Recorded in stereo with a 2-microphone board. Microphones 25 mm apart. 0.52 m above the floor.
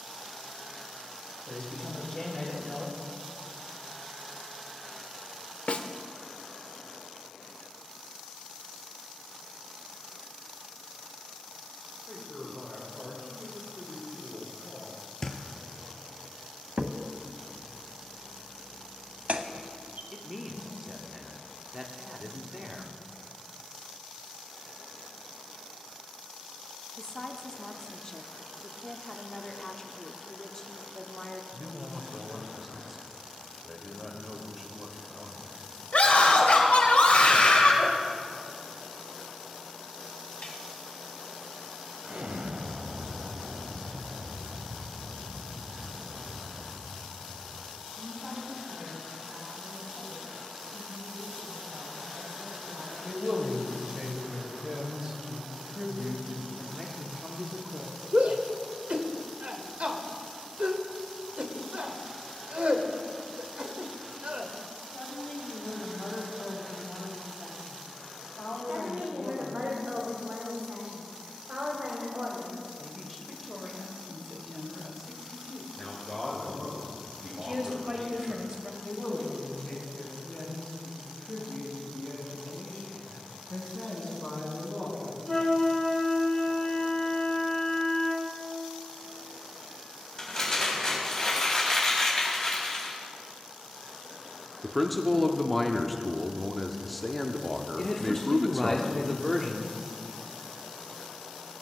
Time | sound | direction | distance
1.5 | a man speaking | 25° left (ahead or behind) | 3.5 m
5.7 | a snare drum | 55° left (ahead or behind) | 0.7 m
12.1 | a man speaking | 30° left (ahead or behind) | 2 m
15.2 | a thud | 20° left (ahead or behind) | 1.1 m
16.8 | a crack | 70° right (ahead or behind) | 0.7 m
20.1 | a man speaking | 20° right (ahead or behind) | 1.1 m
26.9 | a woman speaking | 30° left (ahead or behind) | 0.8 m
31.5 | a man speaking | 10° right (ahead or behind) | 1.8 m
35.9 | a scream | 65° left (ahead or behind) | 2.5 m
40.4 | a snare drum | 50° left (ahead or behind) | 2 m
42.0 | an explosion | 60° right (ahead or behind) | 0.7 m
48.0 | a woman speaking | 15° right (ahead or behind) | 3.5 m
53.0 | a man speaking | 35° right (ahead or behind) | 2 m
56.6 | a man speaking | 5° left (ahead or behind) | 1.4 m
58.1 | a shout | 55° right (ahead or behind) | 1.4 m
64.9 | a woman speaking | 65° left (ahead or behind) | 3 m
68.7 | a woman speaking | 70° right (ahead or behind) | 3.5 m
72.8 | a woman speaking | 10° right (ahead or behind) | 1.9 m
75.8 | a man speaking | 30° left (ahead or behind) | 2.5 m
77.4 | a woman speaking | 35° right (ahead or behind) | 2.0 m
78.8 | a man speaking | 50° left (ahead or behind) | 4 m
85.3 | a flute | 30° left (ahead or behind) | 1.7 m
90.2 | crumpling | 25° left (ahead or behind) | 4 m
94.6 | a man speaking | 5° left (ahead or behind) | 0.7 m
97.8 | a man speaking | 25° left (ahead or behind) | 0.9 m